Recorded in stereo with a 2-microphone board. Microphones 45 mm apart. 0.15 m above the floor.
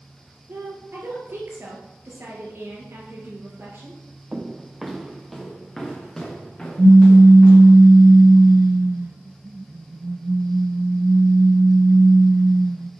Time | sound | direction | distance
0.5 | a woman speaking | 55° right (ahead or behind) | 3.5 m
4.3 | footsteps | 15° right (ahead or behind) | 1.2 m
6.8 | a pop | 40° right (ahead or behind) | 0.6 m